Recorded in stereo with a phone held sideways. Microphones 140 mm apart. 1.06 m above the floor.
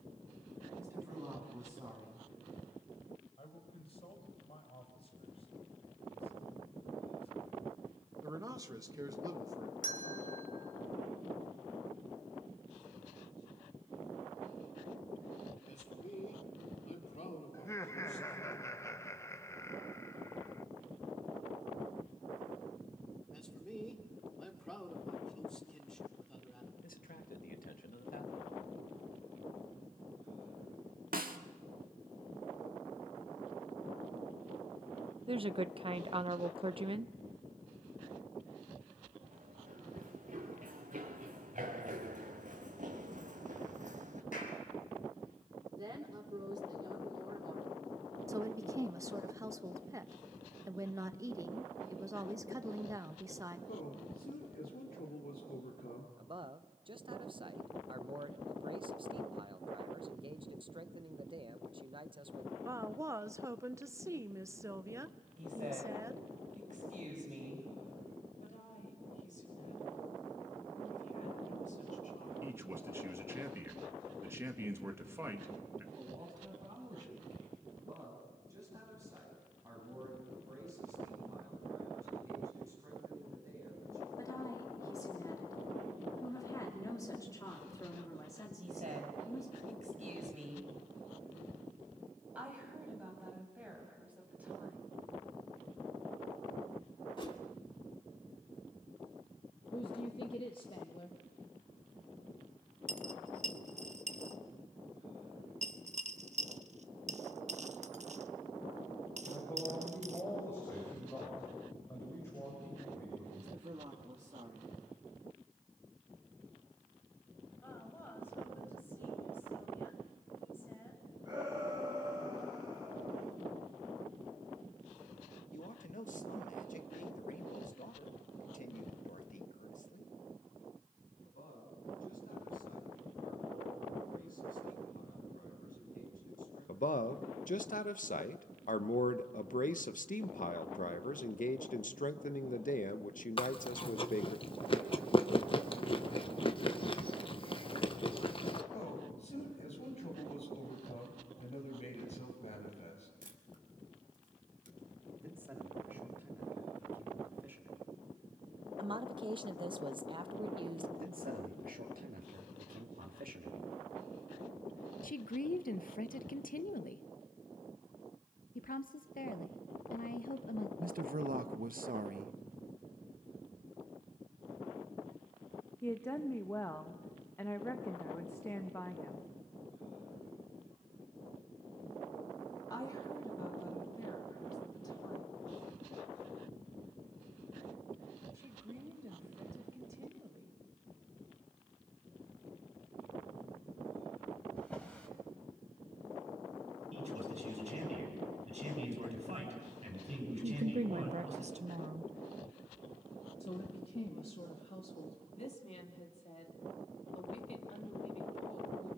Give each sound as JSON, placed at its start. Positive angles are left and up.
{"t": 0.8, "sound": "a man speaking", "side_deg": -20, "distance_m": 9.5}
{"t": 3.4, "sound": "a man speaking", "side_deg": 45, "distance_m": 4.5}
{"t": 8.2, "sound": "a man speaking", "side_deg": -25, "distance_m": 1.4}
{"t": 9.8, "sound": "a bell", "side_deg": 60, "distance_m": 2.5}
{"t": 15.7, "sound": "a man speaking", "side_deg": 50, "distance_m": 2.5}
{"t": 17.5, "sound": "laughter", "side_deg": 20, "distance_m": 0.7}
{"t": 23.3, "sound": "a man speaking", "side_deg": 5, "distance_m": 3.0}
{"t": 26.8, "sound": "a man speaking", "side_deg": 75, "distance_m": 1.4}
{"t": 31.1, "sound": "a snare drum", "side_deg": -80, "distance_m": 1.5}
{"t": 35.3, "sound": "a woman speaking", "side_deg": -40, "distance_m": 0.6}
{"t": 39.3, "sound": "running footsteps", "side_deg": -55, "distance_m": 4.5}
{"t": 44.3, "sound": "a clap", "side_deg": 65, "distance_m": 7.0}
{"t": 45.8, "sound": "a woman speaking", "side_deg": -30, "distance_m": 3.5}
{"t": 48.3, "sound": "a woman speaking", "side_deg": -20, "distance_m": 1.1}
{"t": 53.7, "sound": "a man speaking", "side_deg": 80, "distance_m": 2.5}
{"t": 56.2, "sound": "a man speaking", "side_deg": -35, "distance_m": 0.8}
{"t": 62.6, "sound": "a woman speaking", "side_deg": -20, "distance_m": 0.6}
{"t": 65.4, "sound": "a woman speaking", "side_deg": -50, "distance_m": 6.0}
{"t": 68.4, "sound": "a woman speaking", "side_deg": 60, "distance_m": 6.0}
{"t": 72.4, "sound": "a man speaking", "side_deg": -15, "distance_m": 1.7}
{"t": 75.9, "sound": "a man speaking", "side_deg": -30, "distance_m": 9.0}
{"t": 77.8, "sound": "a man speaking", "side_deg": -20, "distance_m": 8.5}
{"t": 84.2, "sound": "a woman speaking", "side_deg": 25, "distance_m": 2.5}
{"t": 88.6, "sound": "a woman speaking", "side_deg": -55, "distance_m": 6.5}
{"t": 92.3, "sound": "a woman speaking", "side_deg": -10, "distance_m": 7.5}
{"t": 97.2, "sound": "a whoosh", "side_deg": 35, "distance_m": 2.0}
{"t": 99.7, "sound": "a woman speaking", "side_deg": 35, "distance_m": 1.4}
{"t": 102.9, "sound": "a dropped coin", "side_deg": -50, "distance_m": 0.9}
{"t": 109.2, "sound": "a man speaking", "side_deg": 20, "distance_m": 6.5}
{"t": 113.3, "sound": "a man speaking", "side_deg": -40, "distance_m": 2.5}
{"t": 117.6, "sound": "a woman speaking", "side_deg": 15, "distance_m": 6.0}
{"t": 121.2, "sound": "a shout", "side_deg": -30, "distance_m": 6.5}
{"t": 125.5, "sound": "a man speaking", "side_deg": 60, "distance_m": 1.1}
{"t": 131.2, "sound": "a man speaking", "side_deg": 75, "distance_m": 6.5}
{"t": 136.7, "sound": "a man speaking", "side_deg": 65, "distance_m": 0.8}
{"t": 143.4, "sound": "chewing", "side_deg": 40, "distance_m": 0.9}
{"t": 148.7, "sound": "a man speaking", "side_deg": 50, "distance_m": 5.5}
{"t": 153.2, "sound": "a camera shutter", "side_deg": -65, "distance_m": 2.5}
{"t": 155.2, "sound": "a man speaking", "side_deg": -15, "distance_m": 1.9}
{"t": 158.8, "sound": "a woman speaking", "side_deg": -35, "distance_m": 0.8}
{"t": 161.0, "sound": "a man speaking", "side_deg": -80, "distance_m": 2.0}
{"t": 165.0, "sound": "a woman speaking", "side_deg": 75, "distance_m": 0.6}
{"t": 168.6, "sound": "a woman speaking", "side_deg": 75, "distance_m": 0.5}
{"t": 170.8, "sound": "a man speaking", "side_deg": -80, "distance_m": 0.7}
{"t": 175.8, "sound": "a woman speaking", "side_deg": 15, "distance_m": 0.9}
{"t": 182.7, "sound": "a woman speaking", "side_deg": 25, "distance_m": 2.5}
{"t": 188.3, "sound": "a woman speaking", "side_deg": -20, "distance_m": 4.0}
{"t": 194.6, "sound": "a drawer", "side_deg": 10, "distance_m": 3.5}
{"t": 196.9, "sound": "a man speaking", "side_deg": -50, "distance_m": 6.5}
{"t": 200.4, "sound": "a woman speaking", "side_deg": -50, "distance_m": 0.6}
{"t": 203.4, "sound": "a woman speaking", "side_deg": 40, "distance_m": 1.7}
{"t": 205.3, "sound": "a woman speaking", "side_deg": 45, "distance_m": 2.5}